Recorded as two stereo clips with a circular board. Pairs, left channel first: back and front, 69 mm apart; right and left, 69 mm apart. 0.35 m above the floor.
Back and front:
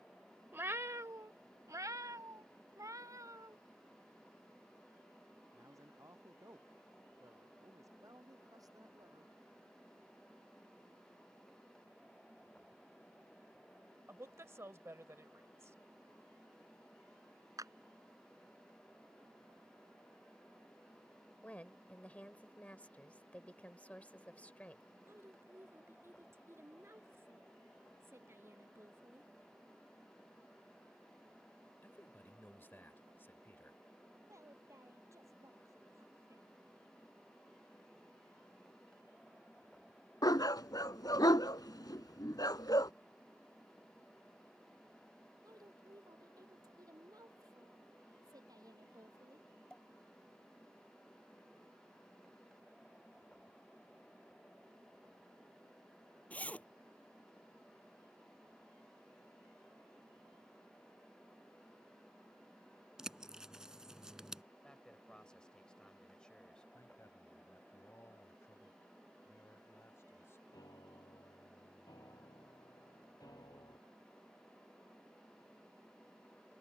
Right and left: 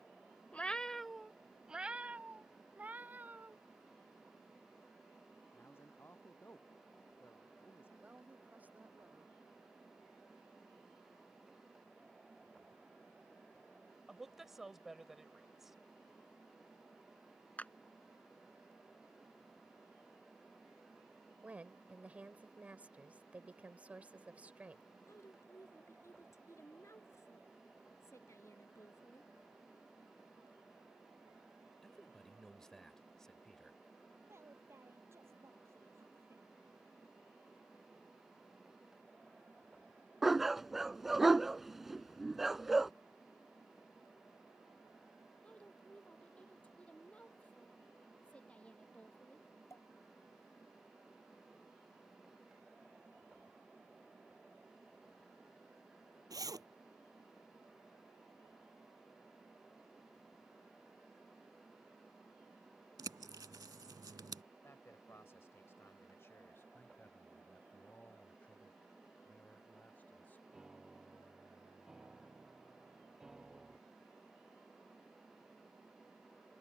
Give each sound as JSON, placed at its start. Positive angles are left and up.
{"t": 0.5, "sound": "a cat meowing", "azimuth_deg": -35}
{"t": 5.5, "sound": "a man speaking", "azimuth_deg": -35}
{"t": 8.0, "sound": "a woman speaking", "azimuth_deg": 25}
{"t": 14.1, "sound": "a woman speaking", "azimuth_deg": 5}
{"t": 17.6, "sound": "a clap", "azimuth_deg": -25}
{"t": 21.4, "sound": "a woman speaking", "azimuth_deg": 135}
{"t": 25.1, "sound": "a woman speaking", "azimuth_deg": -50}
{"t": 31.8, "sound": "a man speaking", "azimuth_deg": -165}
{"t": 34.3, "sound": "a woman speaking", "azimuth_deg": 40}
{"t": 40.2, "sound": "a dog barking", "azimuth_deg": 175}
{"t": 45.4, "sound": "a woman speaking", "azimuth_deg": -20}
{"t": 49.7, "sound": "a pop", "azimuth_deg": -110}
{"t": 56.3, "sound": "a zipper", "azimuth_deg": 110}
{"t": 63.0, "sound": "a bird", "azimuth_deg": 80}
{"t": 64.6, "sound": "a man speaking", "azimuth_deg": -110}
{"t": 66.7, "sound": "a man speaking", "azimuth_deg": -145}
{"t": 70.5, "sound": "a piano", "azimuth_deg": 170}